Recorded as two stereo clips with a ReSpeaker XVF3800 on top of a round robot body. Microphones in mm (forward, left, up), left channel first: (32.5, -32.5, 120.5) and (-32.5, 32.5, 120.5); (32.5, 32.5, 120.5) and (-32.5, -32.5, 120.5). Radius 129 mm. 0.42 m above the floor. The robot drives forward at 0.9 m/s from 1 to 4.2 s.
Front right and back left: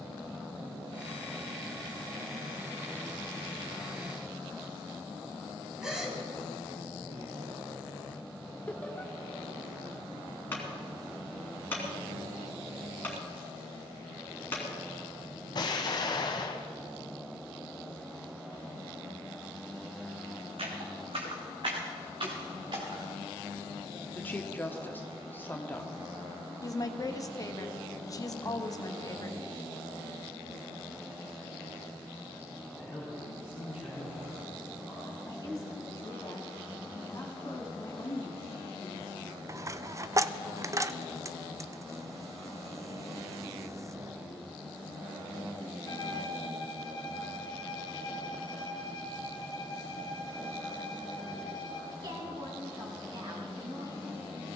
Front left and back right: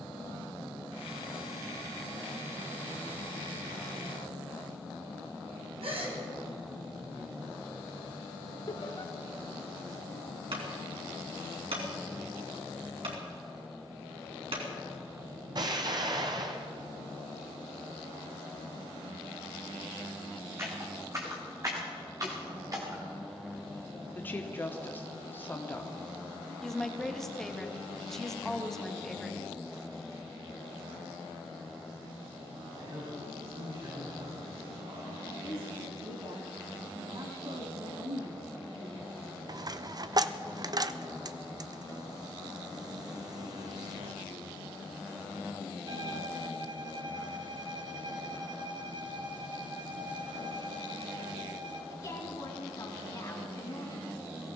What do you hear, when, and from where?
5.8 s a gasp: 145° right, 3 m
8.7 s laughter: 25° left, 1.3 m
10.5 s a clunk: 115° right, 3.5 m
15.6 s an explosion: 90° right, 1.0 m
20.6 s footsteps: 160° left, 2 m; by 23.0 s 170° left, 3.5 m
24.1 s a woman speaking: straight ahead, 1.4 m
26.6 s a woman speaking: 40° right, 1.6 m
32.8 s a man speaking: 150° right, 6 m
35.3 s a woman speaking: 100° right, 3.5 m
39.5 s a dropped coin: 175° right, 0.6 m
45.9 s a violin: 100° right, 3.5 m
51.9 s a woman speaking: 100° left, 5.5 m